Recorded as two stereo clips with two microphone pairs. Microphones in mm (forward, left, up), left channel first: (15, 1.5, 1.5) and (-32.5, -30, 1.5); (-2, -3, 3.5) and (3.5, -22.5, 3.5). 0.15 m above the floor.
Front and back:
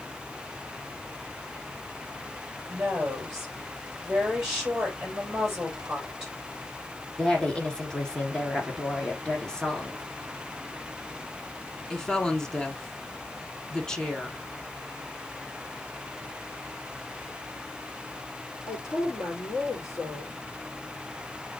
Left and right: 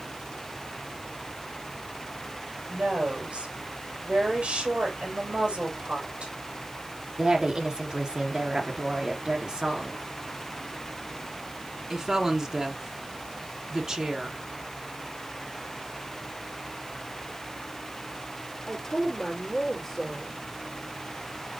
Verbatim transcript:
Nose, very short in the muzzle part. There they innocently sing their repertory of dirty songs. A felon's death. The chair. I told my mom so.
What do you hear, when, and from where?
2.7 s a woman speaking: 65° right, 5 m
7.2 s a woman speaking: 40° right, 2 m
11.9 s a woman speaking: 40° right, 1.4 m
18.7 s a woman speaking: 25° left, 4 m